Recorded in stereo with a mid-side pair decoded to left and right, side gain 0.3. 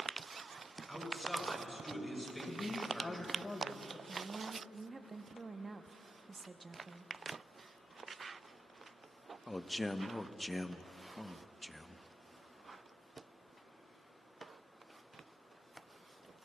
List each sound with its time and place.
0.9 s a man speaking: 10° right, 6 m
2.5 s a man speaking: 35° left, 1.9 m
4.1 s a woman speaking: 40° right, 0.9 m
9.5 s a man speaking: 15° left, 0.8 m